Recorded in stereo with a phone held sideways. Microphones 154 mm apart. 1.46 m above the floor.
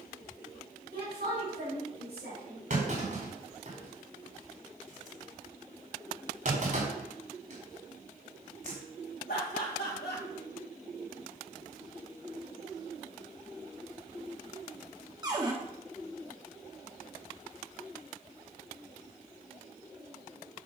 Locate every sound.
0.9 s a woman speaking: 85° right, 5.5 m
2.7 s a clunk: 55° right (ahead or behind), 4.5 m
9.3 s laughter: 85° left, 3 m
15.2 s a cupboard door: 25° right (ahead or behind), 1.7 m